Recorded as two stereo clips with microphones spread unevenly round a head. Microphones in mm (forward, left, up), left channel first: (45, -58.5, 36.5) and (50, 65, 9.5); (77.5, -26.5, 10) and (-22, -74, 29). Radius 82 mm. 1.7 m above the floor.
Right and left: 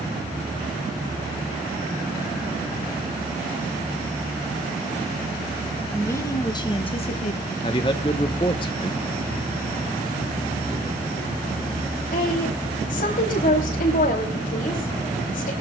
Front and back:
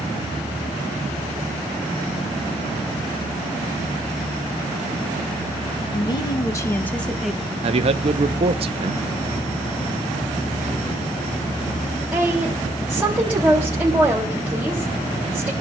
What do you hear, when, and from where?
5.9 s a woman speaking: 20° right, 2.5 m; by 7.5 s 80° right, 1.6 m
7.6 s a man speaking: 140° right, 0.8 m
12.1 s a woman speaking: 75° right, 3.5 m